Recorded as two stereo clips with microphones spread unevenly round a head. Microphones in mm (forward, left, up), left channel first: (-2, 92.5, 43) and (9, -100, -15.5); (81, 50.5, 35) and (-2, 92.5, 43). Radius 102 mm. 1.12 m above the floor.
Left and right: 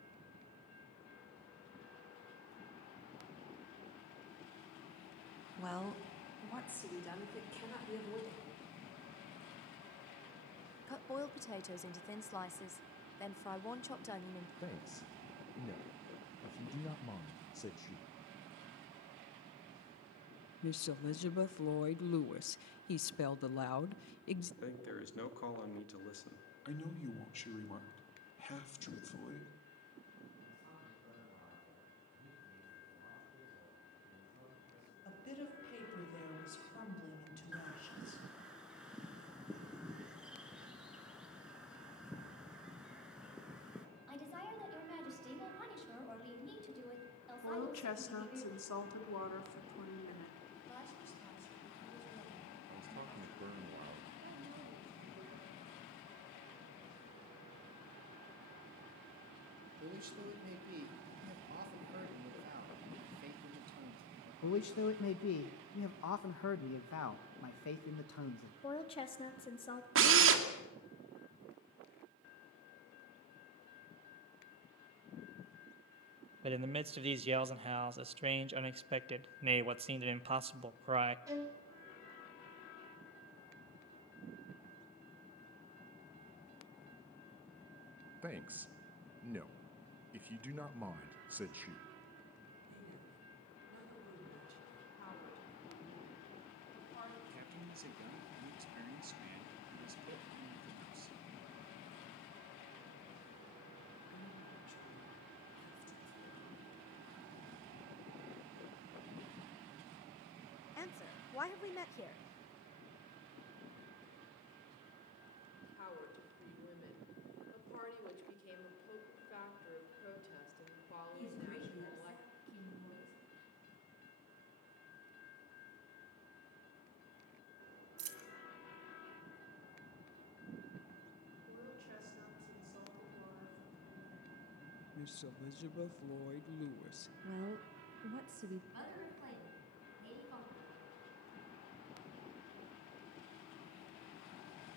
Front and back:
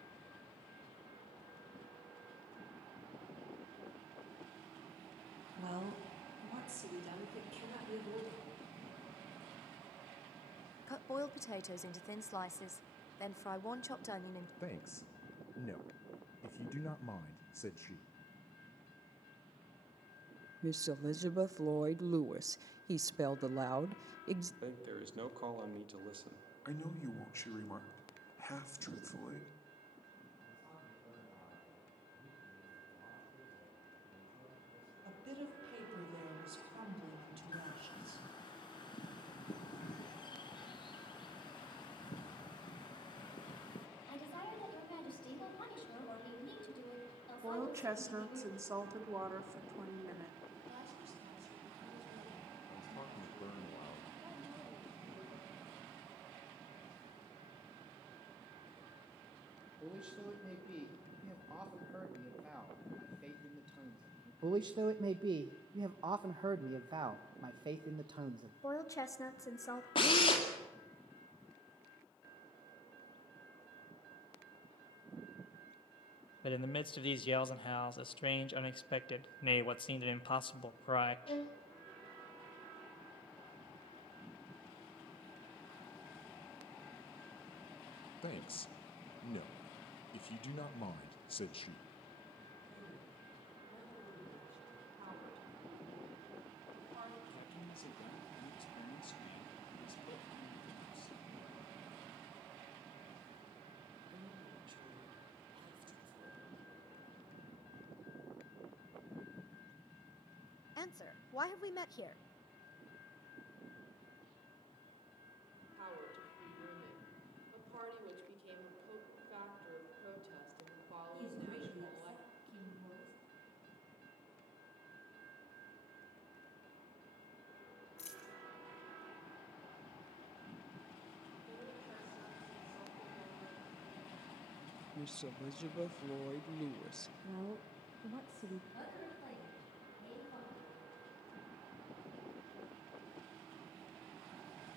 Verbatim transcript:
Well, what's to be done if it cannot be avoided? Cut boiled potatoes into thin slices, then fry one chopped onion in... Thanks. No. If you do not mind, said she. Miss Elizabeth Lloyd Lewis, he spelled aloud. Ex I think there is no call on me to listen. I know you won't, she remarked, half-truthfully. A bit of paper there was crumbling into ashes. I desire that your majesty will punish her or leave me to do it. Boil chestnuts in salted water for twenty minutes. Foolish though it may be, you have often heard me avow my faith in the tones. Foolish though it may be, you have often heard me avow my faith in the tones of boiled chestnuts and salt. But in the midst of these yells and howls, a strange, unexpected, nay, what seemed an impossible cry Thanks. No. If you do not mind, said she. Answer, why have we met here? Power to free women, a party which became a potent factor of protest in the following national election. Miss Elizabeth Lloyd Lewis. Well, what's to be...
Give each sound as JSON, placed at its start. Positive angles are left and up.
{"t": 5.6, "sound": "a woman speaking", "azimuth_deg": -170, "distance_m": 1.5}
{"t": 10.9, "sound": "a woman speaking", "azimuth_deg": 0, "distance_m": 0.7}
{"t": 14.6, "sound": "a man speaking", "azimuth_deg": 5, "distance_m": 0.6}
{"t": 20.6, "sound": "a woman speaking", "azimuth_deg": 95, "distance_m": 0.5}
{"t": 24.6, "sound": "a man speaking", "azimuth_deg": 125, "distance_m": 1.9}
{"t": 26.6, "sound": "a man speaking", "azimuth_deg": 30, "distance_m": 2.5}
{"t": 30.4, "sound": "a man speaking", "azimuth_deg": -125, "distance_m": 8.0}
{"t": 35.0, "sound": "a woman speaking", "azimuth_deg": 150, "distance_m": 7.5}
{"t": 37.5, "sound": "a bird", "azimuth_deg": 5, "distance_m": 2.5}
{"t": 44.1, "sound": "a woman speaking", "azimuth_deg": 0, "distance_m": 7.5}
{"t": 47.4, "sound": "a woman speaking", "azimuth_deg": 95, "distance_m": 2.5}
{"t": 50.7, "sound": "a woman speaking", "azimuth_deg": 175, "distance_m": 7.5}
{"t": 52.7, "sound": "a man speaking", "azimuth_deg": -70, "distance_m": 1.2}
{"t": 54.2, "sound": "a woman speaking", "azimuth_deg": -130, "distance_m": 2.5}
{"t": 59.8, "sound": "a man speaking", "azimuth_deg": -125, "distance_m": 2.5}
{"t": 64.4, "sound": "a man speaking", "azimuth_deg": 115, "distance_m": 1.0}
{"t": 68.6, "sound": "a woman speaking", "azimuth_deg": 25, "distance_m": 2.5}
{"t": 70.0, "sound": "a drill", "azimuth_deg": -70, "distance_m": 2.5}
{"t": 76.4, "sound": "a man speaking", "azimuth_deg": -40, "distance_m": 0.7}
{"t": 81.3, "sound": "a violin", "azimuth_deg": -15, "distance_m": 3.0}
{"t": 88.2, "sound": "a man speaking", "azimuth_deg": -5, "distance_m": 0.9}
{"t": 92.7, "sound": "a woman speaking", "azimuth_deg": -105, "distance_m": 6.5}
{"t": 95.0, "sound": "a woman speaking", "azimuth_deg": 150, "distance_m": 8.5}
{"t": 97.2, "sound": "a man speaking", "azimuth_deg": -55, "distance_m": 1.7}
{"t": 104.1, "sound": "a man speaking", "azimuth_deg": 125, "distance_m": 5.0}
{"t": 110.8, "sound": "a woman speaking", "azimuth_deg": 5, "distance_m": 0.5}
{"t": 115.8, "sound": "a woman speaking", "azimuth_deg": 145, "distance_m": 3.5}
{"t": 121.1, "sound": "a woman speaking", "azimuth_deg": 135, "distance_m": 7.5}
{"t": 128.0, "sound": "a dropped coin", "azimuth_deg": -70, "distance_m": 2.5}
{"t": 131.5, "sound": "a woman speaking", "azimuth_deg": -130, "distance_m": 6.0}
{"t": 134.9, "sound": "a woman speaking", "azimuth_deg": 50, "distance_m": 0.7}
{"t": 137.2, "sound": "a woman speaking", "azimuth_deg": -135, "distance_m": 0.8}
{"t": 138.7, "sound": "a woman speaking", "azimuth_deg": -80, "distance_m": 8.0}